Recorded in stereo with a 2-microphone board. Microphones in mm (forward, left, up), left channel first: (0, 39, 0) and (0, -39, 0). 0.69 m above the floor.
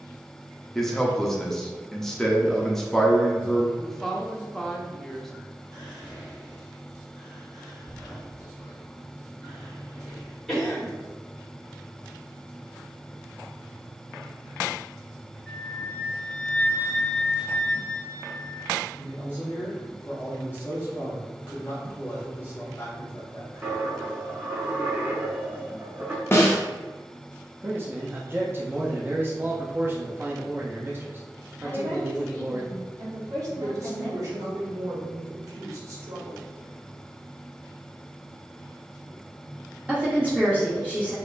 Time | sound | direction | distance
0.8 | a man speaking | 5° left (ahead or behind) | 0.6 m
3.8 | a woman speaking | 5° left (ahead or behind) | 0.6 m
5.7 | whispering | 20° left (ahead or behind) | 2.0 m
10.5 | a cough | 5° left (ahead or behind) | 1.8 m
15.5 | a flute | 15° left (ahead or behind) | 1.6 m
19.0 | a man speaking | 25° left (ahead or behind) | 1.2 m
23.6 | a dropped coin | 25° right (ahead or behind) | 0.7 m
26.3 | a snare drum | 30° left (ahead or behind) | 0.7 m
27.6 | a man speaking | 30° right (ahead or behind) | 0.5 m
31.6 | a woman speaking | 50° right (ahead or behind) | 1.4 m
33.5 | a woman speaking | 45° right (ahead or behind) | 1.3 m
39.9 | a woman speaking | 20° right (ahead or behind) | 0.8 m